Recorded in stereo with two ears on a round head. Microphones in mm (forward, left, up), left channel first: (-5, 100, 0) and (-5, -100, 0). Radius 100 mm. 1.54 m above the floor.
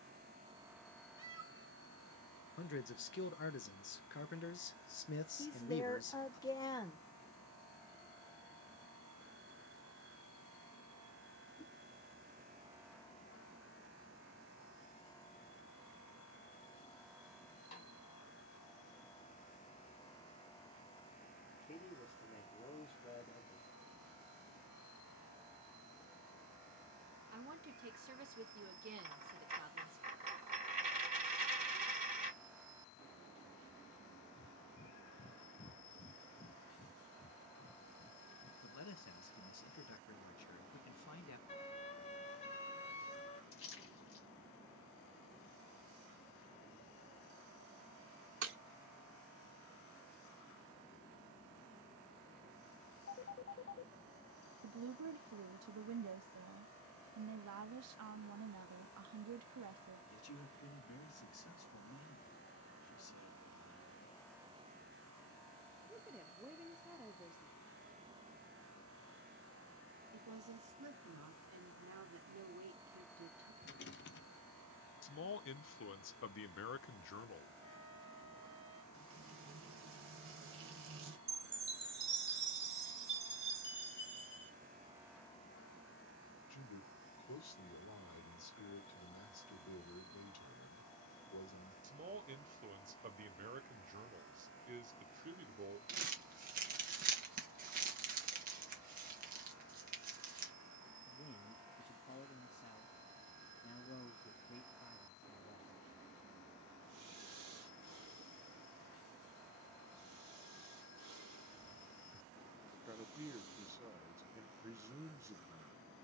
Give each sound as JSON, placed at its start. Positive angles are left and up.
{"t": 1.2, "sound": "a cat meowing", "side_deg": -15, "distance_m": 1.3}
{"t": 2.6, "sound": "a man speaking", "side_deg": 55, "distance_m": 0.8}
{"t": 5.4, "sound": "a woman speaking", "side_deg": 20, "distance_m": 0.9}
{"t": 11.6, "sound": "a whoosh", "side_deg": 20, "distance_m": 1.4}
{"t": 17.7, "sound": "a snare drum", "side_deg": 35, "distance_m": 1.7}
{"t": 21.6, "sound": "a man speaking", "side_deg": 30, "distance_m": 1.0}
{"t": 27.3, "sound": "a woman speaking", "side_deg": -45, "distance_m": 1.7}
{"t": 29.0, "sound": "a dropped coin", "side_deg": -35, "distance_m": 2.0}
{"t": 34.3, "sound": "breathing", "side_deg": 30, "distance_m": 0.5}
{"t": 38.6, "sound": "a man speaking", "side_deg": 80, "distance_m": 1.0}
{"t": 41.5, "sound": "a flute", "side_deg": 30, "distance_m": 0.8}
{"t": 43.5, "sound": "a splash", "side_deg": 65, "distance_m": 1.5}
{"t": 48.4, "sound": "breaking glass", "side_deg": -55, "distance_m": 2.0}
{"t": 53.1, "sound": "a phone ringing", "side_deg": 45, "distance_m": 0.7}
{"t": 54.6, "sound": "a woman speaking", "side_deg": -75, "distance_m": 0.6}
{"t": 60.1, "sound": "a man speaking", "side_deg": 70, "distance_m": 1.9}
{"t": 65.9, "sound": "a woman speaking", "side_deg": -5, "distance_m": 0.6}
{"t": 70.1, "sound": "a woman speaking", "side_deg": -70, "distance_m": 0.8}
{"t": 73.6, "sound": "a rattle", "side_deg": 50, "distance_m": 0.6}
{"t": 75.0, "sound": "a man speaking", "side_deg": 60, "distance_m": 0.5}
{"t": 77.6, "sound": "a flute", "side_deg": -20, "distance_m": 1.2}
{"t": 78.9, "sound": "frying", "side_deg": -65, "distance_m": 1.2}
{"t": 81.3, "sound": "a chime", "side_deg": -20, "distance_m": 2.5}
{"t": 86.5, "sound": "a man speaking", "side_deg": 85, "distance_m": 1.9}
{"t": 91.8, "sound": "a man speaking", "side_deg": -35, "distance_m": 0.7}
{"t": 95.9, "sound": "crumpling", "side_deg": -40, "distance_m": 1.2}
{"t": 101.1, "sound": "a man speaking", "side_deg": 30, "distance_m": 0.8}
{"t": 106.8, "sound": "breathing", "side_deg": -85, "distance_m": 1.2}
{"t": 112.8, "sound": "a man speaking", "side_deg": -10, "distance_m": 0.6}